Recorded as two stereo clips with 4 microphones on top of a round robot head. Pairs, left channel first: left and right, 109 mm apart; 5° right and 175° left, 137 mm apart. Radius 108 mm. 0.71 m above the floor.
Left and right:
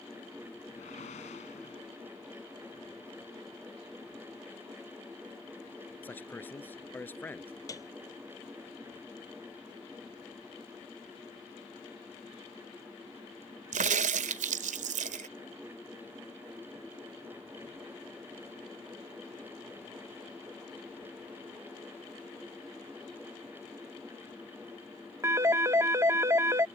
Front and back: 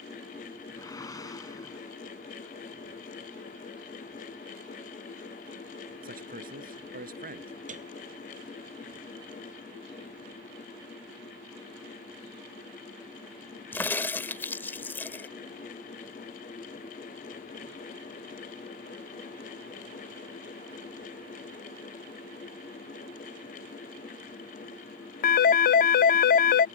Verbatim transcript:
Such persons are his friends.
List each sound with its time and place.
0.7 s a whoosh: 60° left
6.0 s a man speaking: 165° left
7.7 s a piano: 150° left
13.7 s a crack: 85° right
25.2 s a phone ringing: 20° right